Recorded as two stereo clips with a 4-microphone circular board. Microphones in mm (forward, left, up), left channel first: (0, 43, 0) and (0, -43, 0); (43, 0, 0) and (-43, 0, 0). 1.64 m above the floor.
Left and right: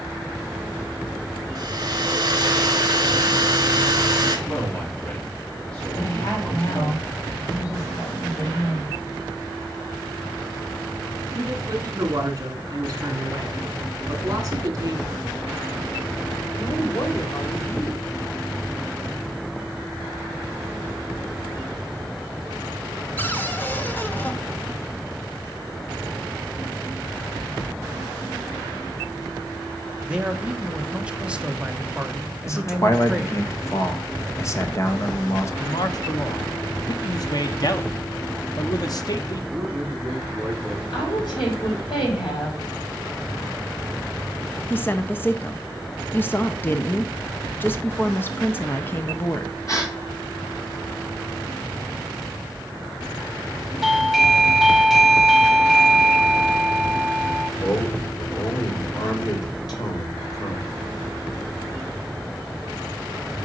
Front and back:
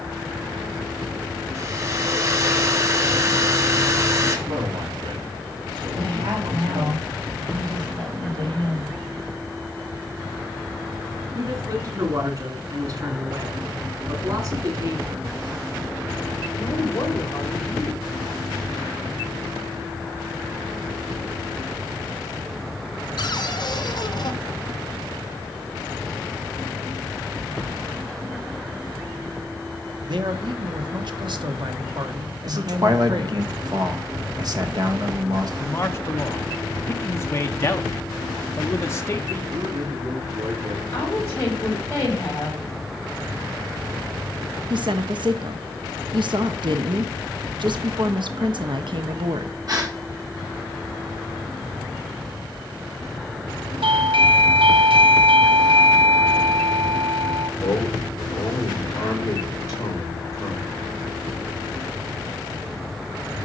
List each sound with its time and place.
1.6 s a hair dryer: 130° right, 2 m
4.5 s a man speaking: 170° left, 3.5 m
6.0 s a woman speaking: 145° left, 4 m
11.3 s a woman speaking: 140° right, 3.5 m
16.6 s a woman speaking: 55° left, 4.5 m
23.2 s a cupboard door: 25° left, 1.1 m
30.0 s a man speaking: 165° right, 1.2 m
32.5 s a man speaking: 145° left, 1.6 m
35.6 s a man speaking: 55° left, 1.2 m
39.5 s a man speaking: straight behind, 3.5 m
40.9 s a woman speaking: 60° left, 5 m
44.7 s a woman speaking: 155° left, 1.1 m
49.7 s a gasp: 140° left, 3.5 m
53.8 s a doorbell: 175° right, 0.5 m
57.6 s a man speaking: 50° left, 4 m